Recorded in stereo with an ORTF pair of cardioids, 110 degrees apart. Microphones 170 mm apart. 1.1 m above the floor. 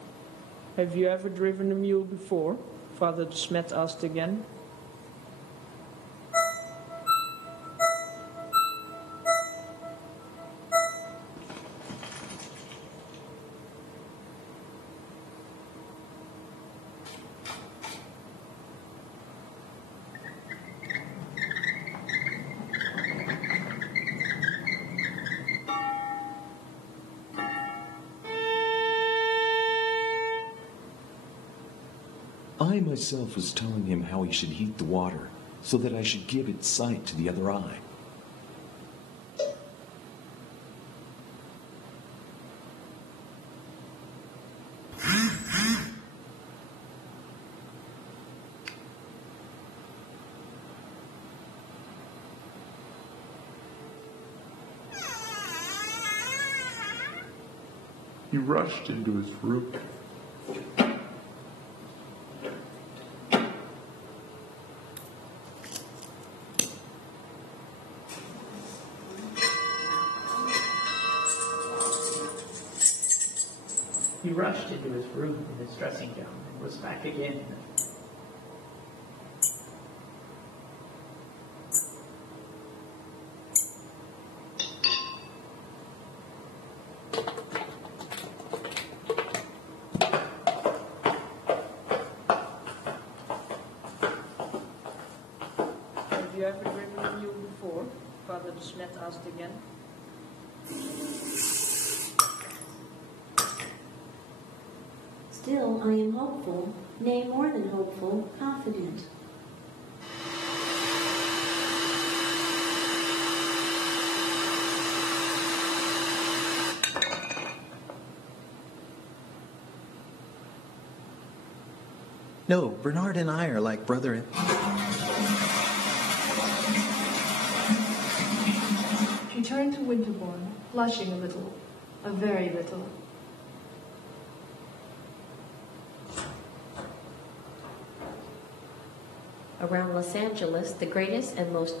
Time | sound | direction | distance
0.8 | a woman speaking | 45° right | 0.9 m
6.3 | a ringtone | 10° left | 4.5 m
11.4 | crumpling | 10° left | 2.5 m
17.1 | chopping | 40° left | 3 m
20.1 | a squeak | 70° left | 0.8 m
25.7 | a clunk | 40° left | 2.5 m
28.2 | a violin | 15° right | 4.5 m
32.6 | a man speaking | 45° left | 0.9 m
39.4 | a cowbell | 30° left | 2 m
44.9 | a phone buzzing | 15° right | 1.4 m
48.7 | a finger snap | 5° left | 1.2 m
54.9 | a squeak | 20° left | 0.8 m
58.3 | a man speaking | 30° right | 1.3 m
59.7 | a drawer | 35° left | 6 m
65.0 | scissors | 5° right | 1.4 m
68.1 | a chime | 65° left | 5.5 m
71.3 | keys jangling | 30° left | 6 m
74.2 | a man speaking | 10° right | 5 m
77.8 | hammering | 40° left | 1.6 m
84.6 | cutlery clinking | 55° left | 2.5 m
87.1 | a rattle | 30° left | 0.8 m
90.1 | footsteps | 40° left | 4.5 m
96.2 | a woman speaking | straight ahead | 2.5 m
100.7 | a running tap | 15° right | 2.5 m
102.2 | breaking glass | straight ahead | 3 m
105.3 | a woman speaking | 55° right | 2.5 m
110.0 | a hair dryer | 5° left | 7 m
116.8 | dishes clattering | 15° left | 1.3 m
122.5 | a man speaking | straight ahead | 1.1 m
124.3 | a toilet flushing | 45° left | 5 m
129.3 | a woman speaking | 10° left | 3.5 m
136.1 | a cupboard door | 35° left | 2.5 m
139.6 | a woman speaking | 60° left | 1.9 m